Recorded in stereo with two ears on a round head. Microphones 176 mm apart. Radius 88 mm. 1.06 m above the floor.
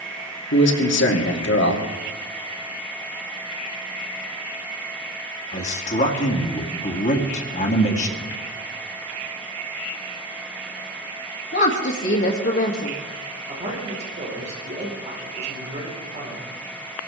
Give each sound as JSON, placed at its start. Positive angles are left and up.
{"t": 0.5, "sound": "a man speaking", "side_deg": 65, "distance_m": 1.9}
{"t": 5.5, "sound": "a man speaking", "side_deg": 40, "distance_m": 2.0}
{"t": 11.5, "sound": "a woman speaking", "side_deg": 55, "distance_m": 2.0}
{"t": 13.5, "sound": "a man speaking", "side_deg": -35, "distance_m": 4.5}